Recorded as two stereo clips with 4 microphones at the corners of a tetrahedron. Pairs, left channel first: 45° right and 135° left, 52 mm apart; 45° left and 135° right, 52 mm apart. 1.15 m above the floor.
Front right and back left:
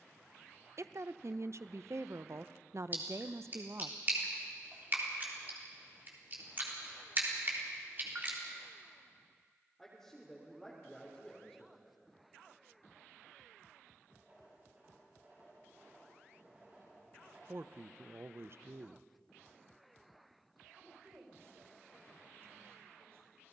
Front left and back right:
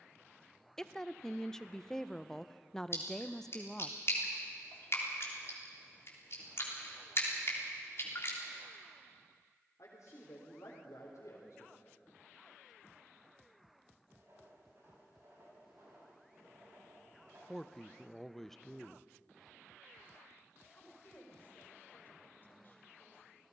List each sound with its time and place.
0.8 s a woman speaking: 125° left, 0.6 m
2.9 s a splash: 85° left, 3.5 m
9.8 s a man speaking: 40° left, 3.5 m
14.1 s writing: 170° right, 9.5 m
17.5 s a man speaking: 130° left, 0.7 m
20.8 s a woman speaking: 95° left, 4.5 m